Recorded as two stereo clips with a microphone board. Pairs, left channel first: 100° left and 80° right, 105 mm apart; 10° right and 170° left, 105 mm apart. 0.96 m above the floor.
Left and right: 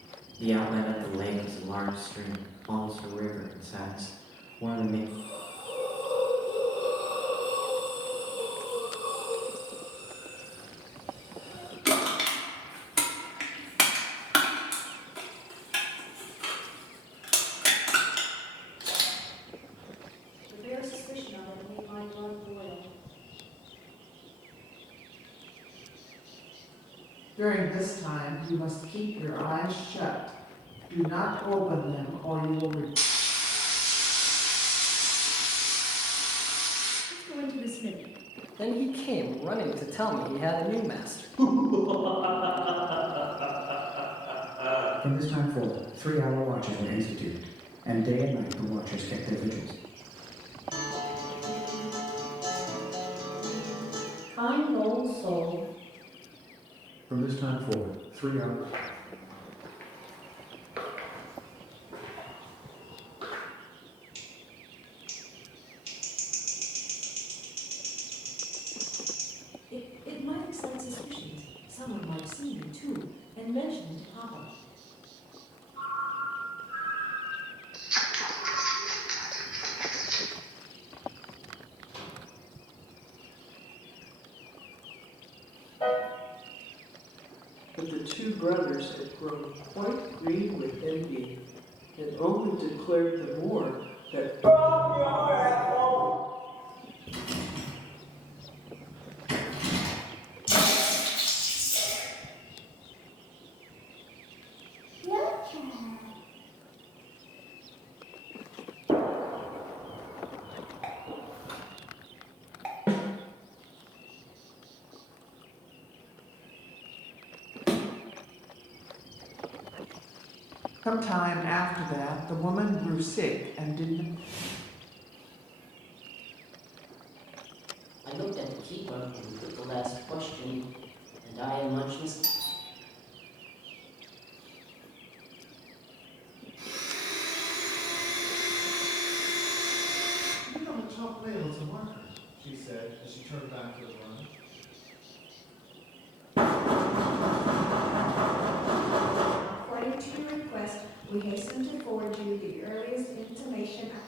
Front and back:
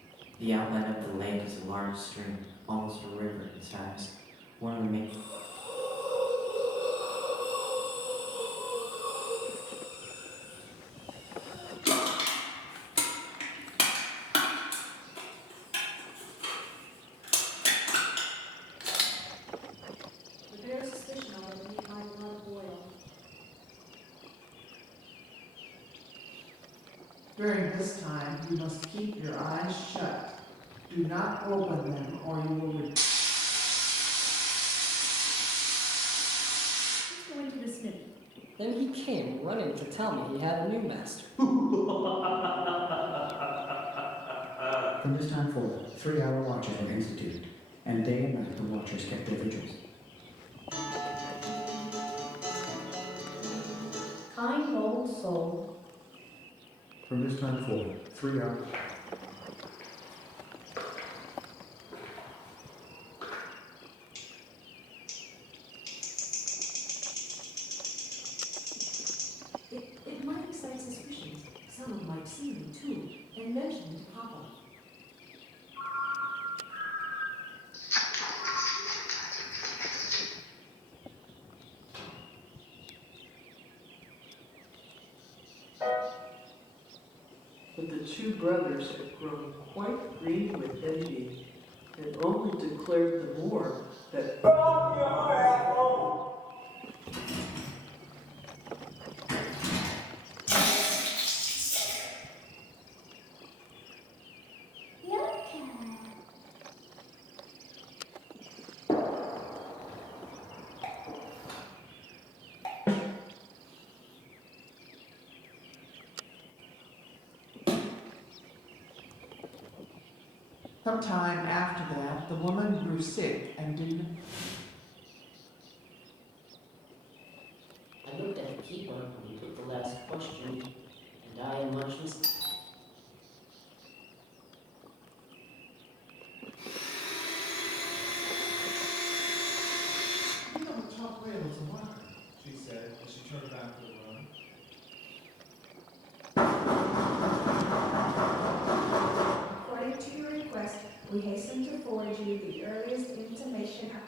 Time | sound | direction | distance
0.4 | a man speaking | 140° left | 1.8 m
5.1 | a hiss | 115° left | 1.2 m
11.8 | crushing | 10° left | 1.2 m
18.8 | a camera shutter | 110° right | 0.9 m
20.5 | a woman speaking | 100° left | 1.5 m
27.4 | a woman speaking | 130° left | 1.4 m
33.0 | frying | 120° left | 1.7 m
37.1 | a woman speaking | 25° left | 0.7 m
38.6 | a man speaking | 170° left | 0.6 m
41.4 | laughter | 80° right | 1.2 m
45.0 | a man speaking | 30° right | 1.1 m
50.7 | a guitar | 115° right | 1.0 m
54.3 | a woman speaking | 90° right | 1.3 m
57.1 | a man speaking | 70° right | 0.9 m
58.6 | footsteps | 70° left | 1.4 m
64.2 | scissors | 65° right | 1.3 m
69.7 | a woman speaking | 115° left | 1.1 m
75.8 | a ringtone | 110° left | 1.1 m
77.7 | scissors | 10° right | 0.7 m
81.9 | a microwave | 100° left | 1.9 m
85.8 | a piano | 105° left | 1.9 m
87.8 | a woman speaking | 90° left | 1.1 m
94.4 | a shout | 125° right | 0.9 m
97.1 | a rattle | 65° right | 2.0 m
100.5 | a crack | 65° left | 1.3 m
105.0 | a child speaking | 40° right | 0.8 m
108.9 | a gunshot | 55° right | 1.4 m
110.8 | a pop | 10° right | 0.7 m
112.9 | a snare drum | 50° right | 0.7 m
117.7 | a thud | 165° right | 0.6 m
120.8 | a woman speaking | 30° left | 0.7 m
124.1 | a whoosh | 95° left | 1.7 m
128.1 | a woman speaking | 165° left | 1.3 m
132.2 | a doorbell | 90° right | 0.8 m
136.6 | a blender | 35° right | 0.6 m
140.5 | a man speaking | 35° right | 1.8 m
146.4 | knocking | 60° right | 0.6 m
149.5 | a woman speaking | 120° left | 2.0 m